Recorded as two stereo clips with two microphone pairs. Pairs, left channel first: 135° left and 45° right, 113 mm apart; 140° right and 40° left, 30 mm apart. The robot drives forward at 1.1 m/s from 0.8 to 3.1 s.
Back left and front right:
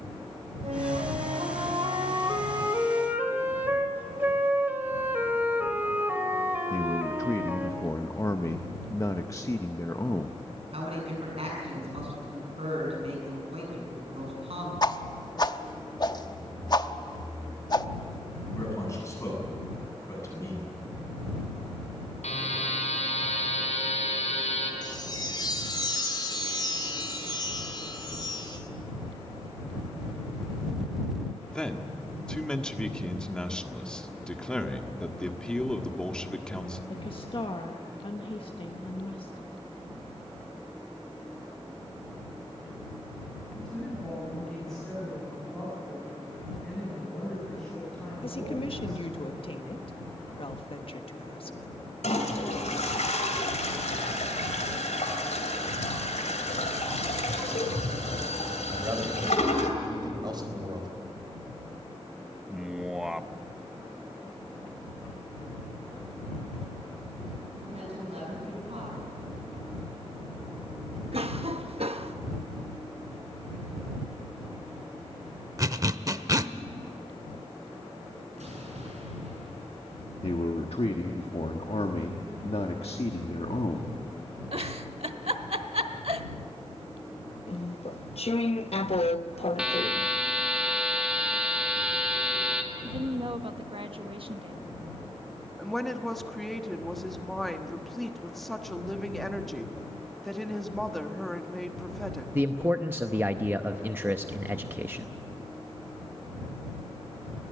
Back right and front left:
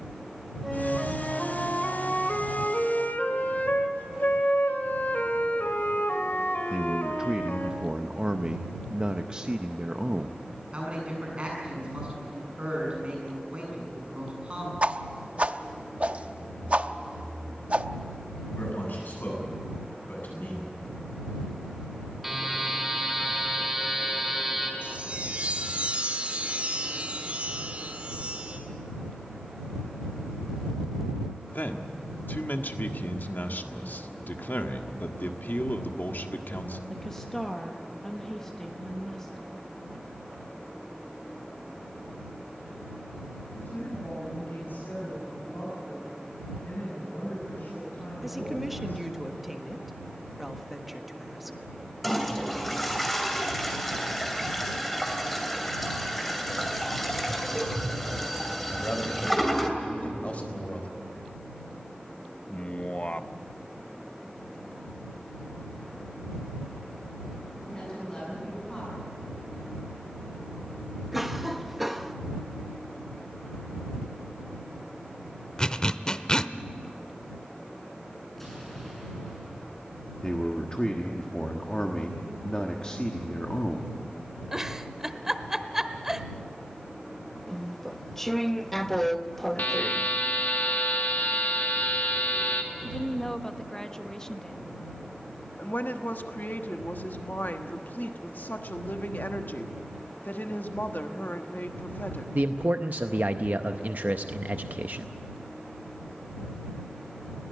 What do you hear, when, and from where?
0.6 s a flute: 50° right, 2.5 m; by 7.7 s 115° right, 2 m
6.7 s a man speaking: 90° left, 0.7 m
10.7 s a man speaking: 15° right, 7 m
14.8 s a whoosh: 85° left, 0.7 m
18.5 s a man speaking: 160° right, 9 m
22.2 s a buzzer: 125° left, 4 m
24.8 s a chime: 90° left, 2.5 m
31.5 s a man speaking: 140° right, 1.6 m
36.9 s a woman speaking: 150° left, 1.2 m
43.5 s a woman speaking: 135° right, 7.5 m
48.2 s a woman speaking: 125° left, 1.4 m
52.0 s a toilet flushing: 135° left, 2.5 m
58.7 s a man speaking: 95° right, 4 m
62.5 s a man speaking: 130° right, 0.8 m
67.6 s a woman speaking: 70° right, 8.5 m
71.1 s a cough: 45° right, 1.0 m
75.6 s a zipper: 85° right, 0.6 m
78.4 s an explosion: 55° right, 8 m
80.2 s a man speaking: 160° left, 1.2 m
84.5 s a giggle: 35° right, 0.9 m
87.5 s chewing: 140° left, 0.6 m
89.6 s a buzzer: 125° right, 1.9 m
92.8 s a woman speaking: 70° right, 1.1 m
95.6 s a woman speaking: 135° right, 1.2 m
102.3 s a man speaking: 30° left, 0.6 m